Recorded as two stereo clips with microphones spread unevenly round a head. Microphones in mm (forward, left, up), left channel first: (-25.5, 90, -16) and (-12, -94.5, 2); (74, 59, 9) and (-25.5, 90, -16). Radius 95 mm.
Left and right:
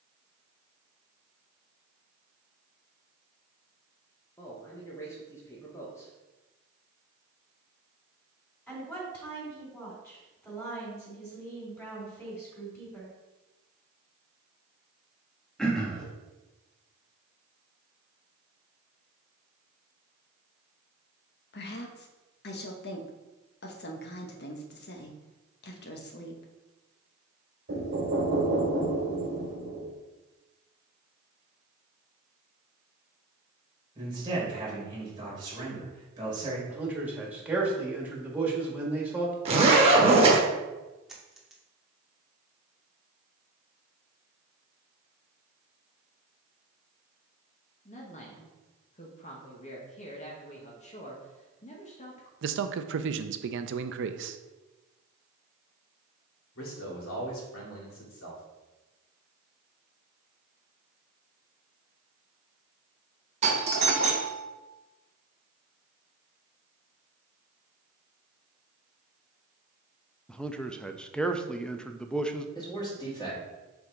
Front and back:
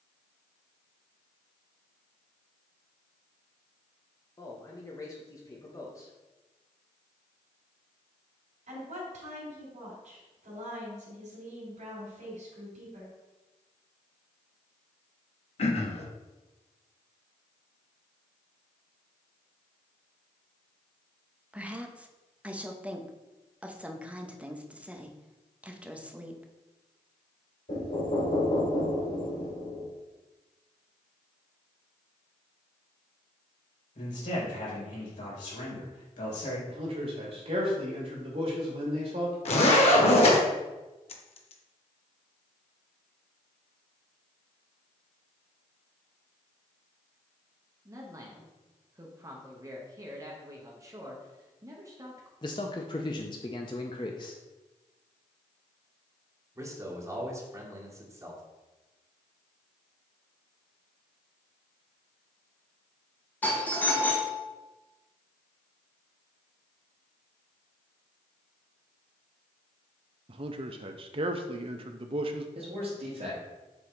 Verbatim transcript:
Oh, I'm in a race with these paper boats. And what time he watched, the lines in his lean brown face grew deeper. Perhaps I shall think of some kind things to say after a sleep. Instead of having any thought of surrender, Belisarius The hunters had scarcely entered the bushes when they saw Ned Land, who promptly reappeared after we hugged shore, never stopped. The stock of provisions began to increase. Bristow was always friendliness itself. The hunters had scarcely entered the bushes. His worst defect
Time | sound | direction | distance
4.4 | a man speaking | 40° left | 1.0 m
8.7 | a woman speaking | 175° left | 2.5 m
15.6 | throat clearing | 10° left | 1.0 m
21.5 | a woman speaking | 95° left | 0.9 m
27.7 | knocking | 45° right | 3 m
34.0 | a man speaking | 20° right | 3 m
36.7 | a man speaking | 170° right | 1.6 m
39.5 | a zipper | 25° right | 1.1 m
41.1 | a dropped coin | straight ahead | 1.0 m
47.9 | a man speaking | 130° left | 1.0 m
52.4 | a man speaking | 80° right | 0.6 m
56.5 | a man speaking | 105° left | 2 m
63.4 | a doorbell | 105° right | 0.8 m
70.3 | a man speaking | 175° left | 0.5 m
72.5 | a man speaking | 160° left | 2 m